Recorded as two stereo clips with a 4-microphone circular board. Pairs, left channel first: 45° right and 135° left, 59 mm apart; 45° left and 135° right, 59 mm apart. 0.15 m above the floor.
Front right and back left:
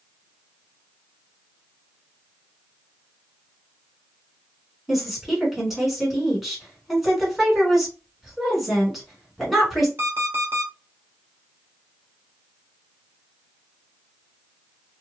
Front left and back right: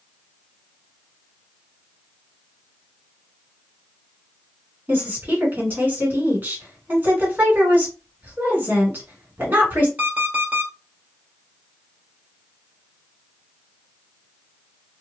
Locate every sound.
4.9 s a woman speaking: 140° right, 1.6 m
10.0 s an alarm clock: 165° left, 1.6 m